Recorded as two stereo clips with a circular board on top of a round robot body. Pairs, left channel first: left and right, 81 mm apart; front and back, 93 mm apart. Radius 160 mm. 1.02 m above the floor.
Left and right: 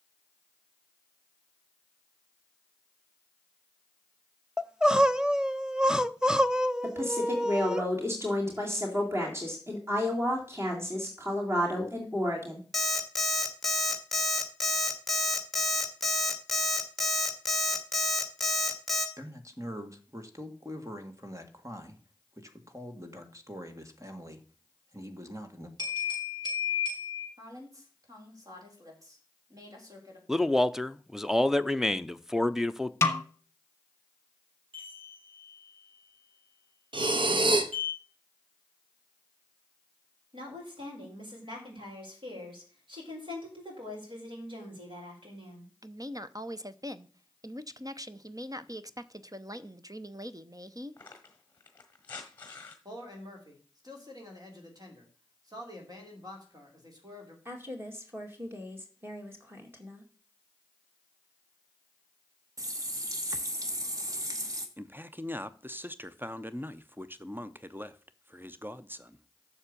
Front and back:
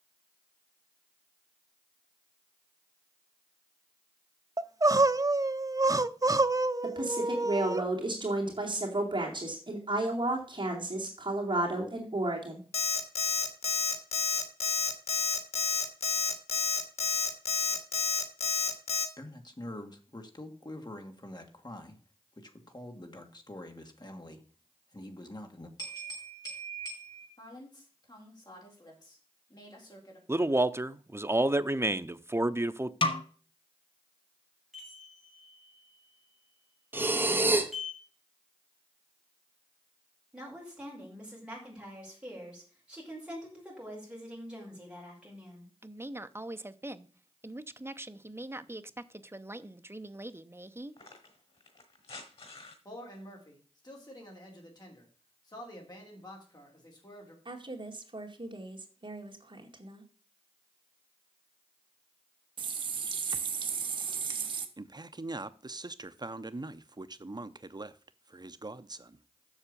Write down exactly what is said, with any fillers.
The Pacific Railroad is joined by several branches in Iowa, Kansas, Colorado, and Oregon. Ernest's nerves were still quivering from that cry, which recalled the dark story of his family, and he was not in the... Marlin's tongue sought his lips, made a circuit of... Little Walter was all that remained of four beautiful... Notwithstanding Missus McIntyre's fears, she consented to the boys visiting Jonesy that afternoon. And may not always have been, in which connection he may not be expected to enlighten the dreaming lady, may he? Fuller and Murphy, still sitting on the edge of the tender, saw the abandoned boxcar as they swerved... After this, for a few days, Mary was quiet enough. In packing up, the sister found a knife which the monk had left for his godson.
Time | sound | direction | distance
4.6 | crying | 165° right | 0.7 m
6.8 | a woman speaking | 145° right | 2.5 m
12.7 | an alarm clock | 5° left | 1.5 m
19.2 | a man speaking | 40° right | 1.9 m
25.8 | a bell | 50° right | 6.5 m
27.4 | a woman speaking | 40° right | 4 m
30.3 | a man speaking | 165° right | 0.7 m
33.0 | a snare drum | 25° left | 1.5 m
34.7 | a chime | 90° right | 4.5 m
36.9 | breathing | 110° right | 0.9 m
40.3 | a woman speaking | 100° right | 5 m
45.8 | a woman speaking | 120° right | 0.9 m
51.0 | tearing paper | 25° left | 1.2 m
52.9 | a man speaking | 45° right | 3 m
57.5 | a woman speaking | 150° right | 2.5 m
62.6 | a running tap | 140° right | 0.6 m
64.8 | a man speaking | 150° right | 0.7 m